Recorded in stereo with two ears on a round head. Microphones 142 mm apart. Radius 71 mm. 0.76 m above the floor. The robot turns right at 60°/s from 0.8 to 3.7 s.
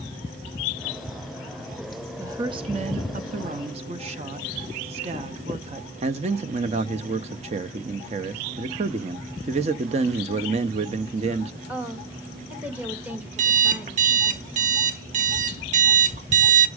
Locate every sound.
2.2 s a woman speaking: 155° right, 0.7 m; by 5.9 s 65° right, 0.7 m
6.0 s a man speaking: 40° right (ahead or behind), 0.6 m
11.7 s a woman speaking: 10° right (ahead or behind), 0.9 m
13.4 s an alarm clock: 45° right (ahead or behind), 0.7 m